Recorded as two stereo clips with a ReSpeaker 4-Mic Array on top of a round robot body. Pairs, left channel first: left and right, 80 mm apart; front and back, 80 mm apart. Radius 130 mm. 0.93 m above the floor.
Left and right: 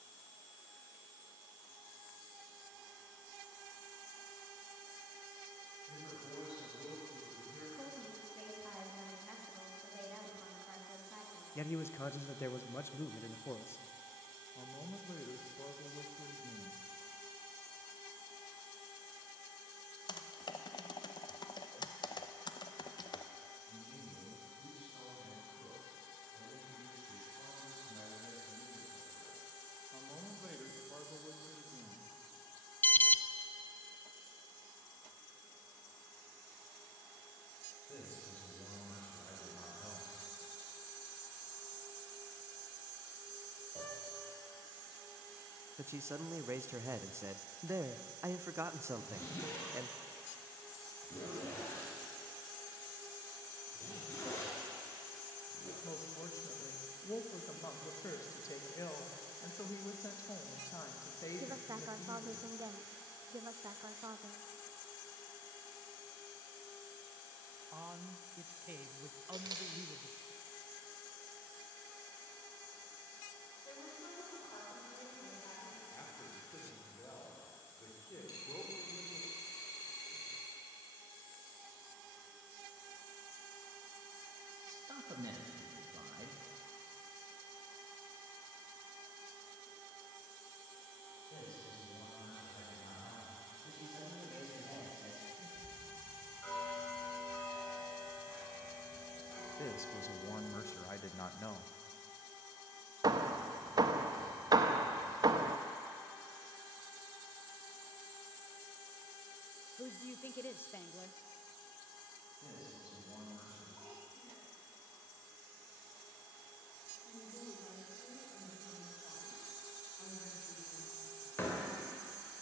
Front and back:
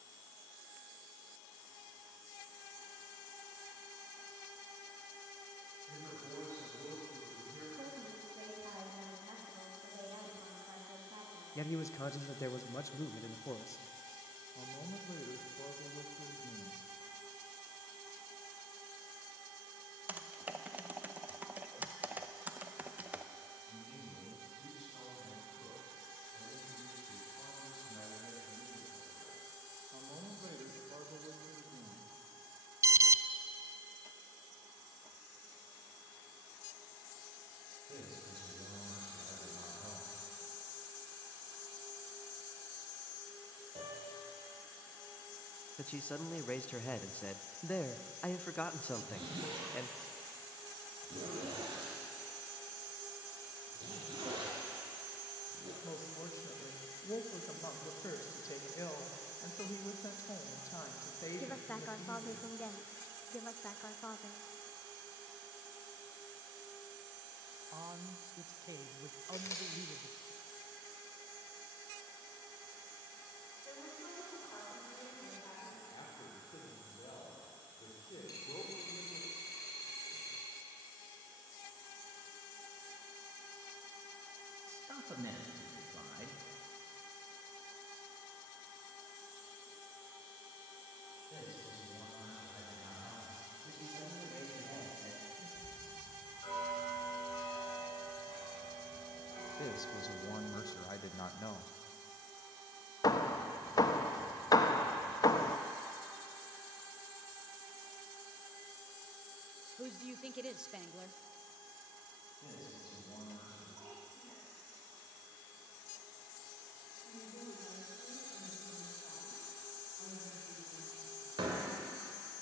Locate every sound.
5.9 s a man speaking: 120° left, 6.5 m; by 7.7 s 140° left, 6.5 m
7.8 s a woman speaking: straight behind, 2 m
11.6 s a man speaking: 40° left, 0.7 m
14.6 s a man speaking: 35° left, 0.9 m
20.1 s typing on a keyboard: 110° left, 0.8 m
23.7 s a man speaking: 90° left, 6 m
29.9 s a man speaking: straight behind, 1.9 m
32.8 s an alarm: 150° left, 0.6 m
37.9 s a man speaking: 160° left, 4 m
43.8 s a piano: 165° left, 5.5 m
45.8 s a man speaking: 60° right, 0.6 m
48.9 s a zipper: 155° left, 2.5 m
55.8 s a woman speaking: 45° left, 1.6 m
61.4 s a woman speaking: 65° right, 0.7 m
67.7 s a man speaking: 150° right, 0.7 m
69.3 s a camera shutter: 55° right, 0.7 m
73.7 s a woman speaking: 60° left, 5 m
75.9 s a man speaking: 35° left, 3 m
78.2 s a dropped coin: 50° left, 2 m
84.7 s a man speaking: 130° right, 1.5 m
91.3 s a man speaking: 105° left, 5 m
93.6 s a man speaking: straight behind, 7 m
95.5 s a bell: 30° left, 6 m
99.6 s a man speaking: 40° left, 0.7 m
103.0 s hammering: 45° right, 0.6 m
109.8 s a woman speaking: 110° left, 0.7 m
112.4 s a man speaking: 40° left, 5.5 m
113.8 s a child speaking: 160° left, 3 m
117.0 s a woman speaking: 20° left, 3 m
121.4 s a door slam: 155° left, 2.5 m